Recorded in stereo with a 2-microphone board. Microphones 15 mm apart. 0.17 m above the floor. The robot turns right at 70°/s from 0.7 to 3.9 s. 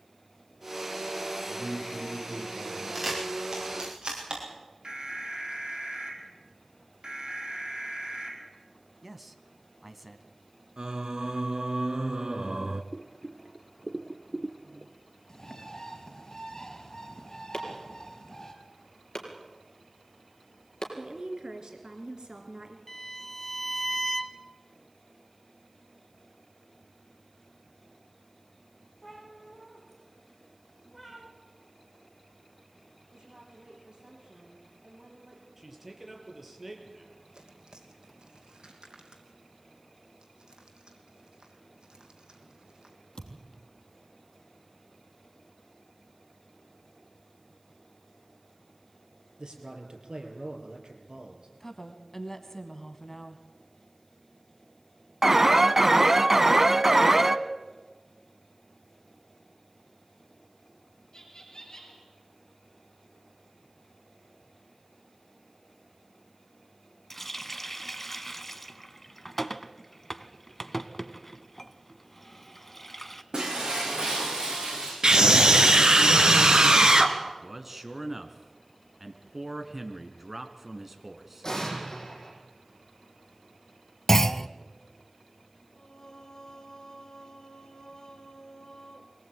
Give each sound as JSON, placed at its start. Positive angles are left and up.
{"t": 1.4, "sound": "a man speaking", "azimuth_deg": 15, "distance_m": 9.0}
{"t": 3.0, "sound": "a camera shutter", "side_deg": 5, "distance_m": 7.5}
{"t": 4.8, "sound": "an alarm", "side_deg": -75, "distance_m": 4.0}
{"t": 9.0, "sound": "a man speaking", "side_deg": -10, "distance_m": 1.4}
{"t": 10.8, "sound": "singing", "side_deg": -55, "distance_m": 1.0}
{"t": 12.9, "sound": "boiling", "side_deg": -40, "distance_m": 1.7}
{"t": 15.3, "sound": "a bird", "side_deg": 40, "distance_m": 4.0}
{"t": 17.5, "sound": "chopping", "side_deg": 50, "distance_m": 4.0}
{"t": 21.0, "sound": "a woman speaking", "side_deg": -60, "distance_m": 2.5}
{"t": 22.9, "sound": "a violin", "side_deg": 15, "distance_m": 1.1}
{"t": 29.0, "sound": "a cat meowing", "side_deg": 0, "distance_m": 7.5}
{"t": 33.1, "sound": "a woman speaking", "side_deg": -65, "distance_m": 10.0}
{"t": 35.6, "sound": "a man speaking", "side_deg": -15, "distance_m": 5.0}
{"t": 37.3, "sound": "tearing paper", "side_deg": -70, "distance_m": 3.0}
{"t": 43.2, "sound": "a thud", "side_deg": 70, "distance_m": 3.0}
{"t": 49.4, "sound": "a man speaking", "side_deg": -70, "distance_m": 4.5}
{"t": 51.6, "sound": "a woman speaking", "side_deg": 20, "distance_m": 1.2}
{"t": 55.2, "sound": "an alarm", "side_deg": -25, "distance_m": 0.7}
{"t": 61.1, "sound": "laughter", "side_deg": 50, "distance_m": 4.0}
{"t": 67.1, "sound": "a running tap", "side_deg": 15, "distance_m": 0.9}
{"t": 73.3, "sound": "breaking glass", "side_deg": -60, "distance_m": 7.5}
{"t": 75.0, "sound": "a scream", "side_deg": -55, "distance_m": 2.5}
{"t": 77.3, "sound": "a man speaking", "side_deg": -15, "distance_m": 1.9}
{"t": 81.4, "sound": "an explosion", "side_deg": 35, "distance_m": 6.0}
{"t": 84.1, "sound": "a clunk", "side_deg": 25, "distance_m": 0.6}
{"t": 85.7, "sound": "singing", "side_deg": 45, "distance_m": 1.4}